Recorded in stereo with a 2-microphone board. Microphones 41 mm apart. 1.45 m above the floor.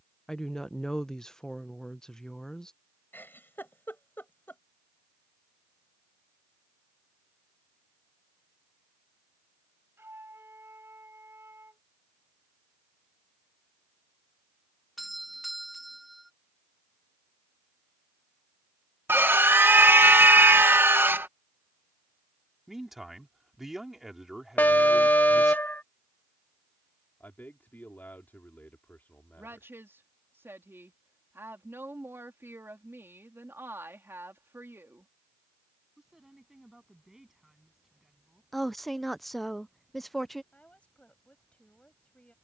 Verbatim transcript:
I do not know these foreign words of yours. Meantime, the young editor had married Miss... I beg to be allowed to relate a personal matter. Wretches, said he, have no more fear of me than I have for you. Who said anything about the daytime, Mister Deadbolt? Oh, say not so, misfortune. I was put with two or three...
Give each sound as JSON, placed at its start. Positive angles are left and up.
{"t": 0.3, "sound": "a woman speaking", "side_deg": 15}
{"t": 3.1, "sound": "a giggle", "side_deg": 55}
{"t": 10.0, "sound": "a flute", "side_deg": -80}
{"t": 15.0, "sound": "a doorbell", "side_deg": 0}
{"t": 19.1, "sound": "a scream", "side_deg": -60}
{"t": 22.7, "sound": "a man speaking", "side_deg": -5}
{"t": 24.6, "sound": "an alarm", "side_deg": 50}
{"t": 27.2, "sound": "a man speaking", "side_deg": 50}
{"t": 29.4, "sound": "a woman speaking", "side_deg": -70}
{"t": 36.0, "sound": "a woman speaking", "side_deg": -10}
{"t": 38.5, "sound": "a woman speaking", "side_deg": 5}
{"t": 40.5, "sound": "a woman speaking", "side_deg": 30}